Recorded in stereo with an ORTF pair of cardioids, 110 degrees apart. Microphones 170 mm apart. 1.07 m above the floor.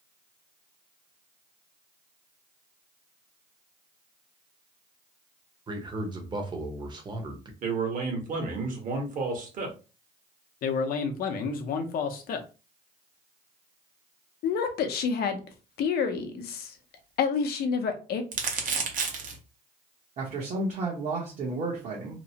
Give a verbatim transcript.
Great herds of buffalo were slaughtered. They were Elaine Fleming's One False Step. They were Elaine Fleming's One False Step. Not that she had theories. At least she never... After some time lost in word fighting,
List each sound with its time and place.
5.7 s a man speaking: 25° right, 0.9 m
7.6 s a man speaking: 55° right, 1.3 m
10.6 s a man speaking: 65° left, 0.7 m
14.4 s a woman speaking: 70° left, 0.6 m
18.3 s crumpling: 50° right, 0.9 m
20.2 s a man speaking: 45° right, 1.0 m